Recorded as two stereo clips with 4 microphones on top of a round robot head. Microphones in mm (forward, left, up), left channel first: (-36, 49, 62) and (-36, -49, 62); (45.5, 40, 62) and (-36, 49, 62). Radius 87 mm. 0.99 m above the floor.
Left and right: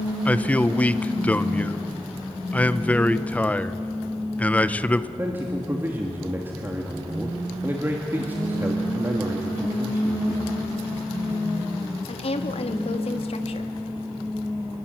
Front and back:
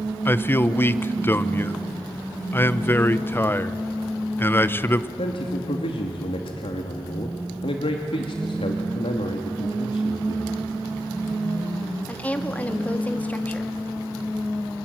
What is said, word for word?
I feel weak, Donya. I am very tired, and I should have... Plentiful provisions were next carried on board, and a great feast was held to commemorate the completion. An ample and imposing structure.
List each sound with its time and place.
0.2 s a man speaking: 30° left, 0.8 m
5.2 s a man speaking: 15° right, 1.4 m
12.1 s a woman speaking: 65° left, 1.6 m